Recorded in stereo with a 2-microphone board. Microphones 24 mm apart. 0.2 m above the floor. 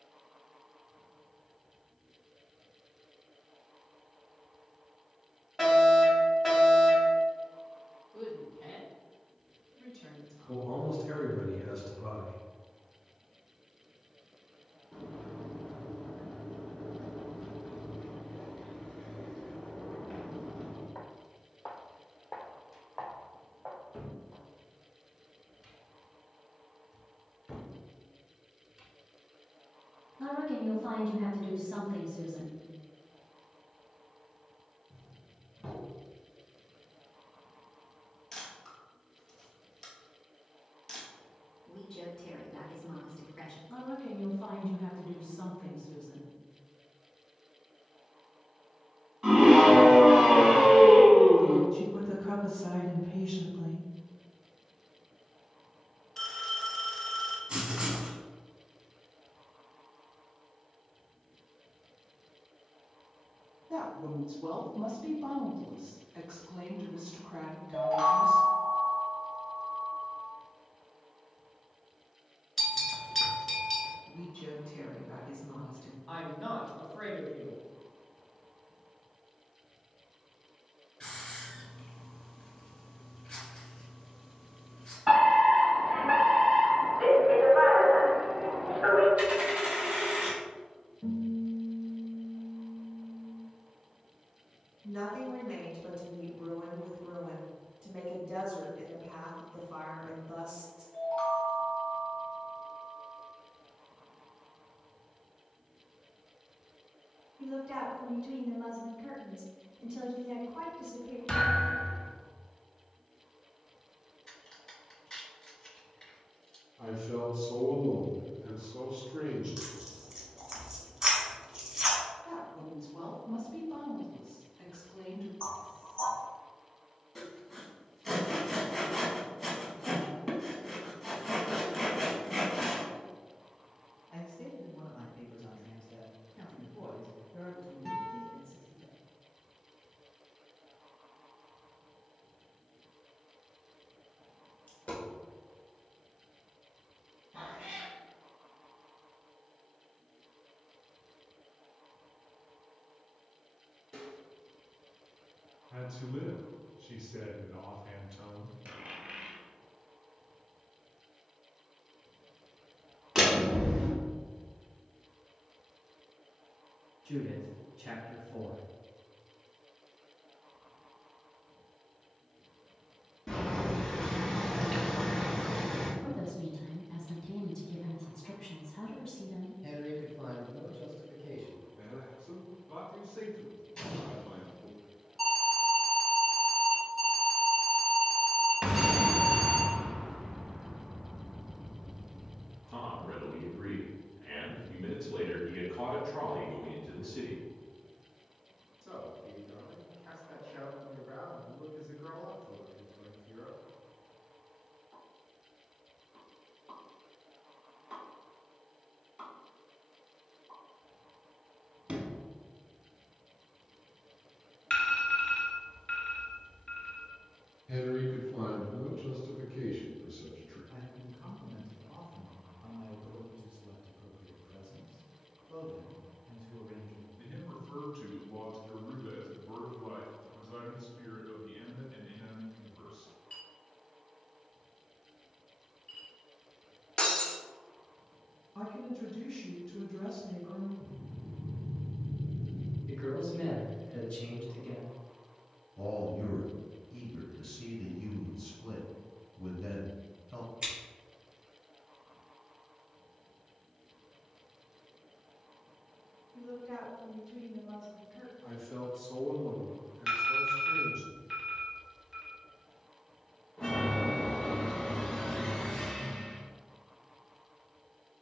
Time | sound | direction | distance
5.6 | a fire alarm | 5° right (ahead or behind) | 1.9 m
8.1 | a woman speaking | 10° left (ahead or behind) | 1.4 m
10.5 | a man speaking | 5° left (ahead or behind) | 1.1 m
14.9 | boiling | 5° left (ahead or behind) | 1.8 m
20.9 | footsteps | 80° left | 0.8 m
23.9 | a cupboard door | 15° right (ahead or behind) | 0.9 m
30.2 | a woman speaking | 30° right (ahead or behind) | 1.2 m
34.9 | a doorbell | 5° left (ahead or behind) | 1.9 m
38.3 | a camera shutter | 15° left (ahead or behind) | 1.1 m
41.7 | a woman speaking | 20° left (ahead or behind) | 1.5 m
43.7 | a woman speaking | 40° left (ahead or behind) | 1.6 m
49.2 | a scream | 35° right (ahead or behind) | 1.4 m
51.7 | a woman speaking | 20° left (ahead or behind) | 1.4 m
56.2 | a phone ringing | 10° left (ahead or behind) | 0.7 m
57.5 | writing | 40° right (ahead or behind) | 0.7 m
63.7 | a woman speaking | 40° right (ahead or behind) | 1.3 m
67.7 | a chime | 20° right (ahead or behind) | 0.8 m
72.6 | a bell | 5° left (ahead or behind) | 0.9 m
74.1 | a woman speaking | 45° left (ahead or behind) | 1.6 m
76.1 | a woman speaking | 10° left (ahead or behind) | 1.1 m
81.0 | a hiss | 30° left (ahead or behind) | 1.7 m
85.1 | a fire alarm | 15° right (ahead or behind) | 2.0 m
89.2 | a dropped coin | 75° right (ahead or behind) | 1.0 m
91.0 | a guitar | 5° left (ahead or behind) | 1.3 m
94.8 | a woman speaking | 35° right (ahead or behind) | 2.0 m
100.9 | a chime | 45° left (ahead or behind) | 0.6 m
107.4 | a woman speaking | 40° right (ahead or behind) | 1.8 m
111.3 | a thud | 25° left (ahead or behind) | 1.2 m
114.3 | a crack | 20° left (ahead or behind) | 1.4 m
116.8 | a man speaking | 35° right (ahead or behind) | 1.9 m
119.6 | tearing paper | 25° right (ahead or behind) | 0.8 m
122.2 | a woman speaking | 10° left (ahead or behind) | 1.0 m
125.4 | knocking | 40° left (ahead or behind) | 1.2 m
127.2 | sawing | 5° left (ahead or behind) | 0.7 m
134.1 | a man speaking | 35° left (ahead or behind) | 1.4 m
137.8 | a guitar | centre (ahead or behind) | 0.6 m
144.7 | a dropped coin | 65° left (ahead or behind) | 1.1 m
147.3 | a cat meowing | 75° right (ahead or behind) | 1.8 m
153.9 | a snare drum | 15° left (ahead or behind) | 1.8 m
155.7 | a man speaking | 25° right (ahead or behind) | 1.2 m
158.7 | a dropped coin | 70° right (ahead or behind) | 0.7 m
163.2 | a door slam | 25° right (ahead or behind) | 1.1 m
167.0 | a man speaking | 25° right (ahead or behind) | 1.4 m
173.3 | boiling | 20° left (ahead or behind) | 1.1 m
176.0 | a woman speaking | 20° left (ahead or behind) | 1.3 m
179.6 | a man speaking | centre (ahead or behind) | 1.2 m
181.8 | a man speaking | 40° right (ahead or behind) | 2.0 m
183.8 | an explosion | 30° left (ahead or behind) | 1.3 m
185.2 | an alarm | 5° left (ahead or behind) | 1.0 m
188.6 | an explosion | 25° right (ahead or behind) | 0.6 m
192.7 | a man speaking | centre (ahead or behind) | 1.1 m
198.8 | a man speaking | 20° right (ahead or behind) | 1.2 m
204.9 | a pop | 35° right (ahead or behind) | 1.2 m
211.9 | a sliding door | 50° right (ahead or behind) | 0.6 m
214.7 | an alarm | 35° left (ahead or behind) | 1.2 m
217.7 | a man speaking | 10° right (ahead or behind) | 1.8 m
220.7 | a man speaking | 40° right (ahead or behind) | 1.4 m
227.2 | a man speaking | 20° right (ahead or behind) | 1.0 m
233.3 | a clink | 50° left (ahead or behind) | 1.6 m
237.0 | breaking glass | 40° left (ahead or behind) | 0.6 m
238.6 | a woman speaking | 20° left (ahead or behind) | 1.6 m
240.8 | breathing | 20° right (ahead or behind) | 1.2 m
242.9 | a man speaking | 40° left (ahead or behind) | 1.5 m
245.8 | a man speaking | 5° left (ahead or behind) | 1.2 m
250.6 | scissors | 45° right (ahead or behind) | 1.9 m
256.3 | a woman speaking | 20° right (ahead or behind) | 1.4 m
258.4 | a man speaking | 5° left (ahead or behind) | 1.1 m
260.1 | an alarm | 25° right (ahead or behind) | 0.9 m
263.6 | a chime | 25° left (ahead or behind) | 1.3 m